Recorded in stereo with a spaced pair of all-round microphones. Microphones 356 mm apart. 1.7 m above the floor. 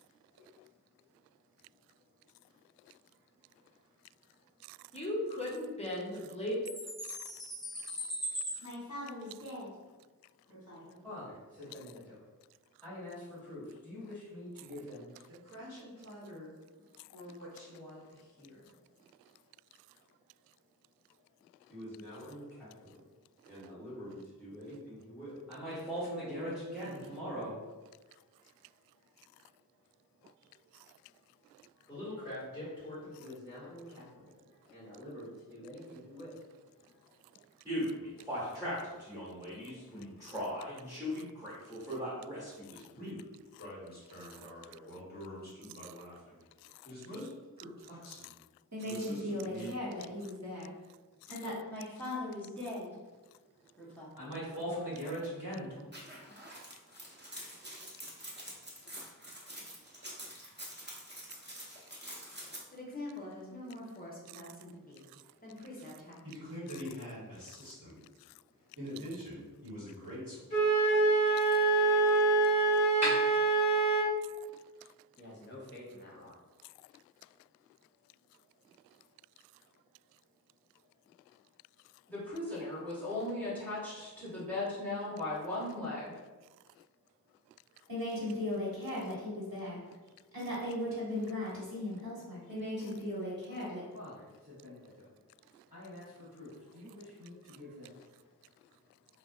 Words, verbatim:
You couldn't bend the blade. My father is dead, replied her father, said Benedetto. I have asked for proofs. Do you wish me to give them? The crash and plunder, or what you wanted to hear. He was now in the capital, and at liberty to do anything he would. I might fall from the garret again tomorrow. The little craft dipped toward the. He was now in the capital, and at liberty to do anything he would. You can be quite attractive to young ladies when you try, and she'll be grateful for that rescueless breed, cried Miss Berengaria, while Durham stood by laughing. It is most perplexing. They made him feel they cared that he was there, and that my father is dead, replied. I might fall from the garret again. But example has no more force without sympathy than precept had. He claimed that he had a system. In addition, he was a great scholar. He has no faith in that law. The prisoner was only attached to the bed now by one leg. They made him feel they cared that he was there, and that they would have been glad to see him elsewhere. They made him feel they cared that... Father, said Benedetto, I have asked for proof. Do you wish me to give them?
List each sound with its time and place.
4.9 s a woman speaking: 20° left (ahead or behind), 0.7 m
6.7 s a chime: centre (ahead or behind), 0.8 m
8.6 s a man speaking: 40° left (ahead or behind), 1.4 m
11.0 s a man speaking: 5° left (ahead or behind), 1.9 m
15.3 s a woman speaking: 40° right (ahead or behind), 1.0 m
21.7 s a man speaking: 5° left (ahead or behind), 1.7 m
25.5 s a man speaking: centre (ahead or behind), 0.7 m
31.9 s a man speaking: 10° left (ahead or behind), 1.9 m
33.2 s a man speaking: 30° left (ahead or behind), 1.6 m
37.6 s a man speaking: 10° right (ahead or behind), 0.7 m
42.9 s a man speaking: 25° left (ahead or behind), 1.0 m
48.7 s a woman speaking: 50° right (ahead or behind), 0.8 m
51.7 s a man speaking: 5° left (ahead or behind), 0.8 m
54.2 s a man speaking: 60° right (ahead or behind), 1.1 m
55.9 s a zipper: 30° right (ahead or behind), 0.5 m
62.7 s a woman speaking: 25° left (ahead or behind), 0.6 m
66.2 s a man speaking: 70° right (ahead or behind), 1.2 m
70.5 s a flute: 20° left (ahead or behind), 1.9 m
73.0 s a snare drum: 5° right (ahead or behind), 1.5 m
75.2 s a man speaking: 30° left (ahead or behind), 0.6 m
82.1 s a woman speaking: 5° left (ahead or behind), 1.4 m
87.9 s a woman speaking: 80° right, 1.2 m
92.5 s a woman speaking: 30° right (ahead or behind), 0.9 m
93.9 s a man speaking: 10° right (ahead or behind), 1.5 m